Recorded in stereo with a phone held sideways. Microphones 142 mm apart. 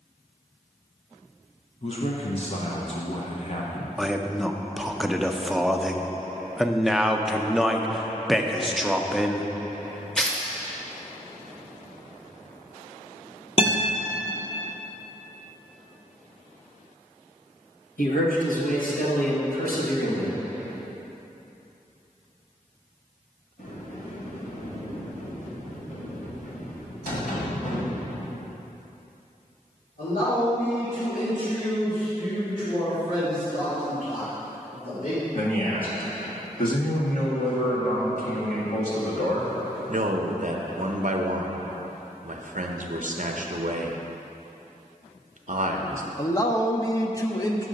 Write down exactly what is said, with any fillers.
Was reconciled to what had happened. I have not pocketed a farthing, and now tonight beggars drop in. He urged his way steadily and perseveringly. Allow me to introduce you to our friend Scott of the lake. Let me ask, does anyone know whether or not came impulse to the door? No, that one by one, my friends were snatched away. I was... Allow me to introduce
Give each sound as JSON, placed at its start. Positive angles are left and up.
{"t": 1.8, "sound": "a man speaking", "side_deg": 45, "distance_m": 0.8}
{"t": 4.0, "sound": "a man speaking", "side_deg": 0, "distance_m": 0.5}
{"t": 10.2, "sound": "tearing paper", "side_deg": 5, "distance_m": 0.9}
{"t": 13.6, "sound": "a guitar", "side_deg": 40, "distance_m": 0.9}
{"t": 18.0, "sound": "a man speaking", "side_deg": 70, "distance_m": 1.5}
{"t": 23.6, "sound": "a sliding door", "side_deg": 70, "distance_m": 1.8}
{"t": 30.0, "sound": "a man speaking", "side_deg": 70, "distance_m": 2.5}
{"t": 35.3, "sound": "a man speaking", "side_deg": 75, "distance_m": 1.8}
{"t": 39.9, "sound": "a man speaking", "side_deg": -60, "distance_m": 0.7}
{"t": 46.2, "sound": "a man speaking", "side_deg": 25, "distance_m": 0.7}